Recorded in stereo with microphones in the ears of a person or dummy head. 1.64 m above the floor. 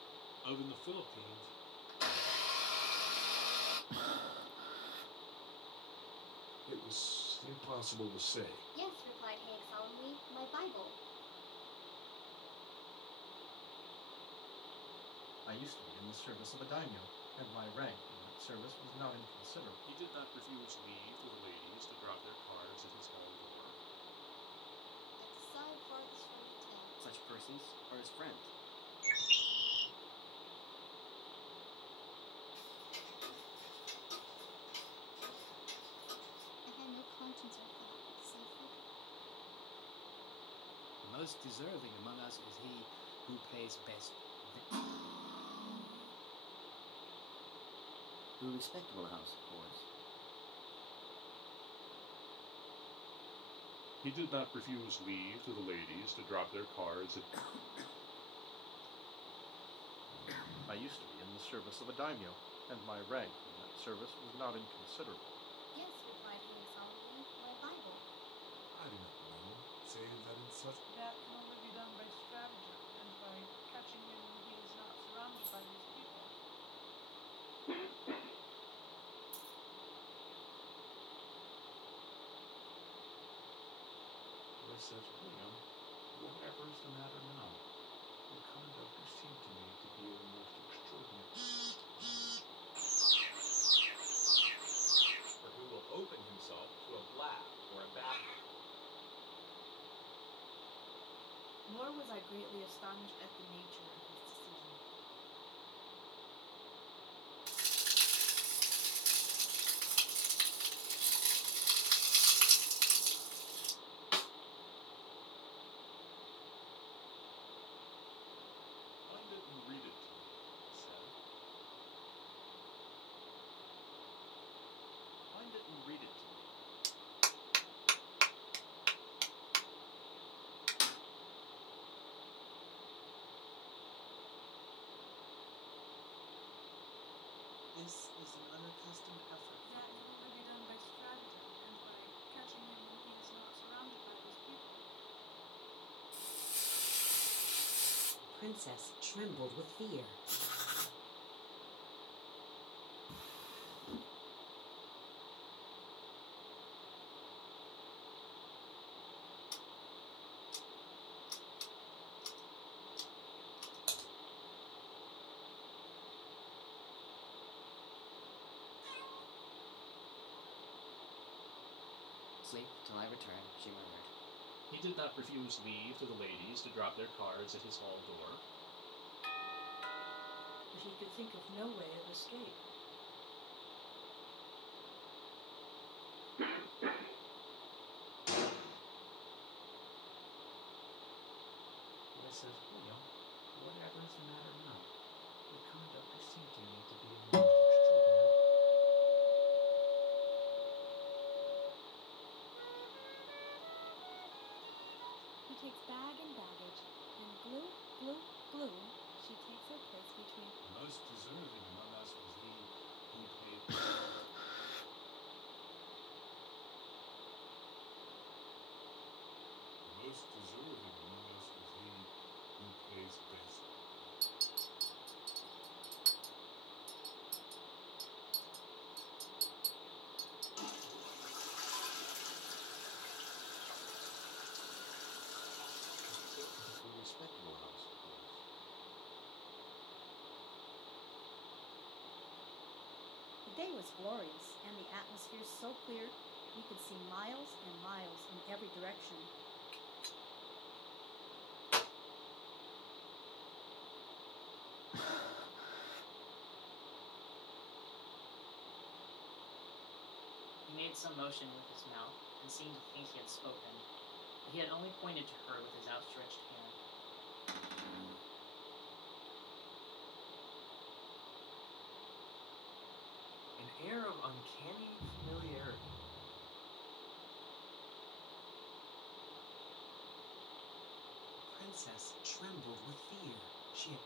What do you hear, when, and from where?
0.4 s a man speaking: 75° left (ahead or behind), 1.0 m; by 1.8 s 25° left (ahead or behind), 1.0 m
1.9 s a blender: 80° left, 2.0 m
3.9 s breathing: 35° right (ahead or behind), 0.5 m
6.7 s a man speaking: 25° right (ahead or behind), 1.3 m
8.8 s a woman speaking: 65° left (ahead or behind), 1.5 m
15.5 s a man speaking: 60° left (ahead or behind), 1.8 m
19.9 s a man speaking: 80° right, 0.9 m
25.2 s a woman speaking: 60° left (ahead or behind), 1.1 m
27.0 s a man speaking: 60° left (ahead or behind), 0.9 m
29.0 s a bird: 85° left, 2.5 m
32.5 s ticking: 30° left (ahead or behind), 1.1 m
36.7 s a woman speaking: 40° left (ahead or behind), 0.7 m
41.0 s a man speaking: 60° left (ahead or behind), 0.6 m
44.7 s cutlery clinking: 35° right (ahead or behind), 1.1 m
48.4 s a man speaking: 10° right (ahead or behind), 0.7 m
54.0 s a man speaking: 10° right (ahead or behind), 0.9 m
57.3 s a cough: 55° left (ahead or behind), 0.9 m
60.7 s a man speaking: 10° right (ahead or behind), 0.7 m
65.7 s a woman speaking: 70° right (ahead or behind), 1.2 m
68.7 s a man speaking: 55° right (ahead or behind), 1.2 m
70.9 s a woman speaking: 10° right (ahead or behind), 1.3 m
75.3 s keys jangling: 30° left (ahead or behind), 1.4 m
77.7 s a cough: 15° left (ahead or behind), 0.7 m
79.3 s a dropped coin: 5° left (ahead or behind), 2.5 m
84.6 s a man speaking: centre (ahead or behind), 1.8 m
91.3 s a phone buzzing: 30° right (ahead or behind), 0.6 m
92.8 s an alarm: 20° right (ahead or behind), 0.8 m
95.4 s a man speaking: 10° left (ahead or behind), 1.4 m
98.0 s a cat meowing: 10° left (ahead or behind), 1.6 m
101.7 s a woman speaking: centre (ahead or behind), 1.1 m
107.5 s a crack: 40° right (ahead or behind), 1.9 m
114.1 s a snare drum: centre (ahead or behind), 1.4 m
119.1 s a man speaking: 50° left (ahead or behind), 1.4 m
125.3 s a man speaking: 45° left (ahead or behind), 0.9 m
126.8 s a clap: 50° right (ahead or behind), 1.1 m
130.8 s a clap: 60° left (ahead or behind), 0.8 m
137.7 s a woman speaking: 75° right (ahead or behind), 1.2 m
139.6 s a woman speaking: 65° right (ahead or behind), 1.2 m
146.1 s frying: 35° left (ahead or behind), 0.8 m
148.2 s a woman speaking: 30° right (ahead or behind), 1.2 m
150.3 s writing: 25° left (ahead or behind), 1.1 m
153.1 s a drawer: 10° right (ahead or behind), 2.5 m
159.5 s scissors: 60° left (ahead or behind), 2.5 m
163.9 s typing on a keyboard: 25° right (ahead or behind), 1.1 m
168.8 s a cat meowing: 55° right (ahead or behind), 1.7 m
172.4 s a man speaking: 60° left (ahead or behind), 0.9 m
174.7 s a man speaking: 65° right (ahead or behind), 1.1 m
179.2 s a doorbell: centre (ahead or behind), 1.8 m
180.7 s a woman speaking: 10° right (ahead or behind), 2.5 m
186.4 s a cough: 45° right (ahead or behind), 0.8 m
188.3 s a gunshot: 40° left (ahead or behind), 1.1 m
192.2 s a man speaking: 65° left (ahead or behind), 1.1 m
197.3 s a guitar: 50° left (ahead or behind), 1.0 m
202.5 s a flute: 50° right (ahead or behind), 1.4 m
205.5 s a woman speaking: 20° right (ahead or behind), 0.6 m
210.6 s a man speaking: 80° left, 2 m
213.7 s breathing: 55° left (ahead or behind), 0.9 m
219.8 s a man speaking: 40° right (ahead or behind), 1.0 m
224.2 s a clink: 55° right (ahead or behind), 1.5 m
230.6 s a toilet flushing: 80° left, 1.2 m
236.8 s a man speaking: 20° left (ahead or behind), 1.4 m
243.5 s a woman speaking: 20° right (ahead or behind), 0.8 m
249.7 s a gunshot: 10° left (ahead or behind), 0.6 m
254.9 s breathing: 35° left (ahead or behind), 0.9 m
260.7 s a man speaking: 75° left (ahead or behind), 1.9 m
267.5 s a cupboard door: 40° right (ahead or behind), 0.9 m
273.6 s a man speaking: 30° left (ahead or behind), 1.9 m
275.0 s a thud: 5° right (ahead or behind), 2.5 m
281.4 s a woman speaking: 75° left (ahead or behind), 2 m